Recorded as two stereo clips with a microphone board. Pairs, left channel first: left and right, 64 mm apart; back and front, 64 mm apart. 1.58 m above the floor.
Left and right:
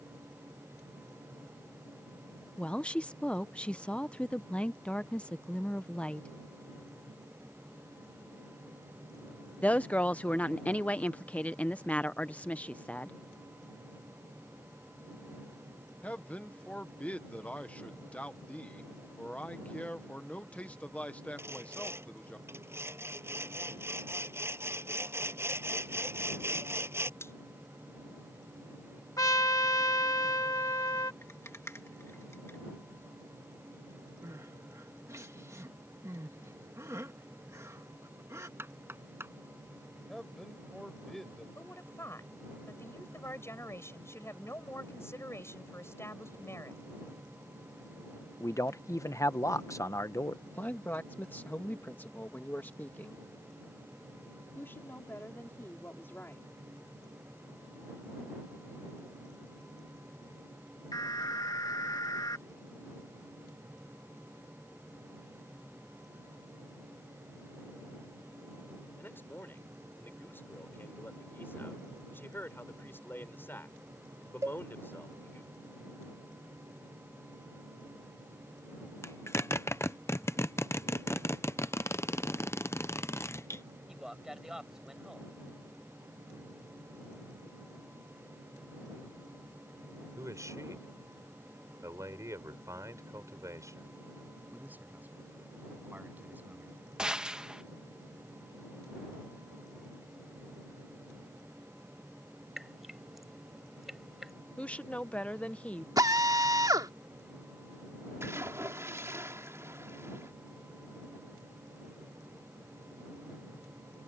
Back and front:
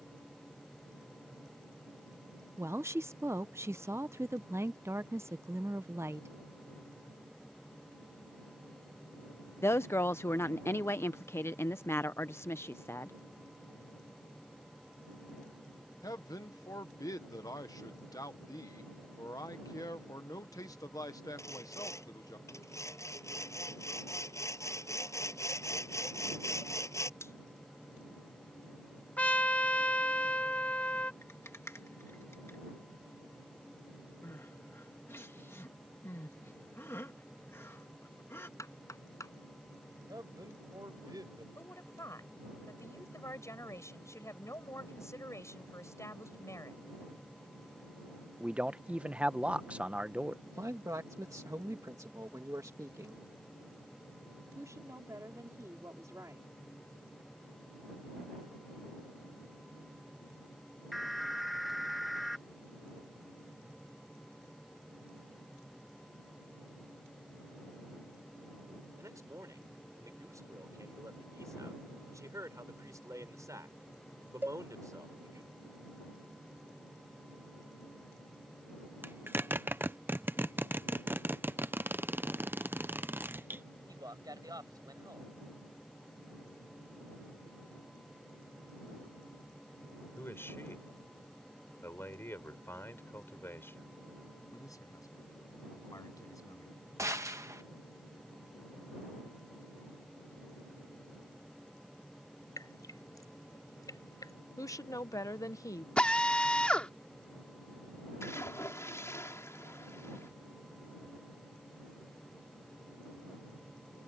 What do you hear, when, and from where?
2.6 s a woman speaking: 25° left
9.6 s a woman speaking: 150° left
16.0 s a man speaking: 160° left
21.4 s sawing: 140° right
27.2 s a pop: 135° left
29.2 s a trumpet: 115° left
31.2 s a rattle: 135° left
34.2 s crying: 130° right
38.6 s knocking: 145° right
40.1 s a man speaking: 5° left
41.5 s a woman speaking: 140° left
48.4 s a man speaking: 65° left
50.5 s a man speaking: 30° left
54.5 s a woman speaking: 35° left
60.9 s an alarm: 85° left
69.0 s a man speaking: 35° left
74.4 s a cowbell: 55° right
79.0 s a zipper: 50° left
83.9 s a man speaking: 10° right
90.2 s a man speaking: 130° right
94.5 s a man speaking: 155° right
97.0 s a gunshot: 15° right
102.6 s dripping: 175° right
104.6 s a woman speaking: 160° left
106.0 s a drill: 110° right
108.2 s a splash: 140° right